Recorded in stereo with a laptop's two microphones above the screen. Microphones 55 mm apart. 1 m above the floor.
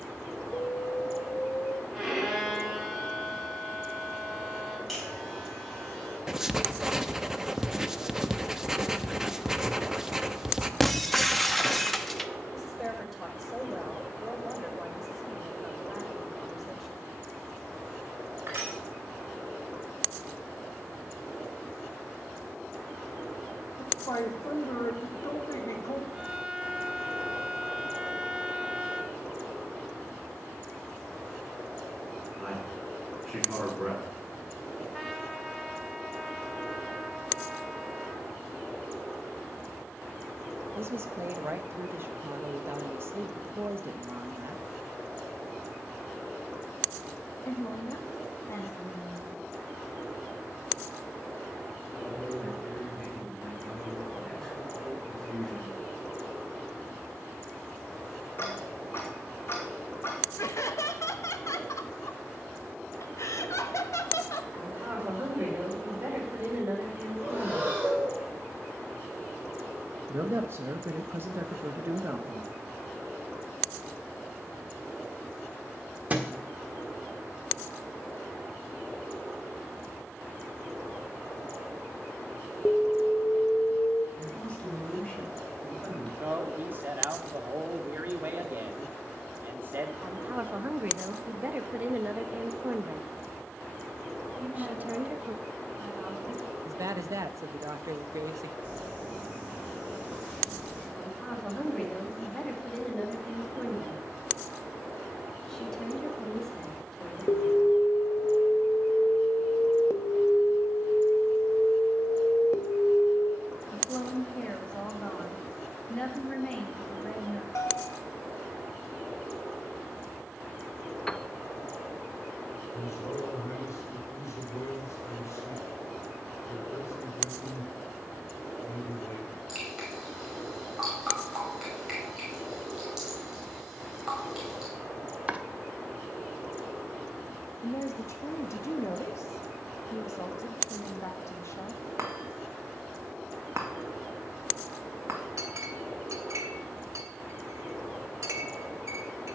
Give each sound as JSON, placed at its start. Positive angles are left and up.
{"t": 0.5, "sound": "an alarm", "side_deg": 35, "distance_m": 0.6}
{"t": 1.9, "sound": "a violin", "side_deg": 0, "distance_m": 3.0}
{"t": 4.9, "sound": "a buzzer", "side_deg": 0, "distance_m": 6.0}
{"t": 6.3, "sound": "writing", "side_deg": -10, "distance_m": 0.6}
{"t": 10.8, "sound": "breaking glass", "side_deg": 5, "distance_m": 0.8}
{"t": 12.5, "sound": "a woman speaking", "side_deg": -5, "distance_m": 4.0}
{"t": 18.5, "sound": "crushing", "side_deg": -45, "distance_m": 4.5}
{"t": 23.8, "sound": "a woman speaking", "side_deg": 75, "distance_m": 2.0}
{"t": 26.1, "sound": "a violin", "side_deg": -15, "distance_m": 0.8}
{"t": 32.4, "sound": "a man speaking", "side_deg": 0, "distance_m": 8.5}
{"t": 34.9, "sound": "a trumpet", "side_deg": 0, "distance_m": 3.0}
{"t": 40.8, "sound": "a woman speaking", "side_deg": -45, "distance_m": 1.0}
{"t": 47.5, "sound": "a woman speaking", "side_deg": 65, "distance_m": 1.9}
{"t": 52.0, "sound": "a man speaking", "side_deg": 5, "distance_m": 4.5}
{"t": 58.4, "sound": "ticking", "side_deg": 45, "distance_m": 3.0}
{"t": 60.4, "sound": "laughter", "side_deg": 65, "distance_m": 1.2}
{"t": 64.5, "sound": "a woman speaking", "side_deg": -40, "distance_m": 4.0}
{"t": 67.2, "sound": "breathing", "side_deg": -30, "distance_m": 6.0}
{"t": 70.1, "sound": "a man speaking", "side_deg": -45, "distance_m": 1.3}
{"t": 76.1, "sound": "a thud", "side_deg": -30, "distance_m": 1.2}
{"t": 82.7, "sound": "an alarm", "side_deg": 25, "distance_m": 0.9}
{"t": 84.2, "sound": "a man speaking", "side_deg": 20, "distance_m": 4.0}
{"t": 86.2, "sound": "a man speaking", "side_deg": -40, "distance_m": 2.0}
{"t": 90.0, "sound": "a woman speaking", "side_deg": -35, "distance_m": 1.3}
{"t": 94.3, "sound": "a woman speaking", "side_deg": 0, "distance_m": 7.0}
{"t": 96.7, "sound": "a man speaking", "side_deg": -75, "distance_m": 0.8}
{"t": 98.6, "sound": "crumpling", "side_deg": -20, "distance_m": 8.5}
{"t": 100.9, "sound": "a woman speaking", "side_deg": 10, "distance_m": 1.9}
{"t": 107.3, "sound": "an alarm", "side_deg": 55, "distance_m": 0.7}
{"t": 113.7, "sound": "a woman speaking", "side_deg": 20, "distance_m": 2.0}
{"t": 117.5, "sound": "a bell", "side_deg": 75, "distance_m": 2.0}
{"t": 121.1, "sound": "a piano", "side_deg": 15, "distance_m": 0.5}
{"t": 122.7, "sound": "a man speaking", "side_deg": 65, "distance_m": 3.0}
{"t": 129.5, "sound": "dripping", "side_deg": -10, "distance_m": 5.0}
{"t": 135.3, "sound": "chopping", "side_deg": -25, "distance_m": 0.7}
{"t": 137.6, "sound": "a woman speaking", "side_deg": 60, "distance_m": 1.4}
{"t": 142.0, "sound": "a chime", "side_deg": -60, "distance_m": 2.0}
{"t": 145.4, "sound": "a clink", "side_deg": -70, "distance_m": 2.5}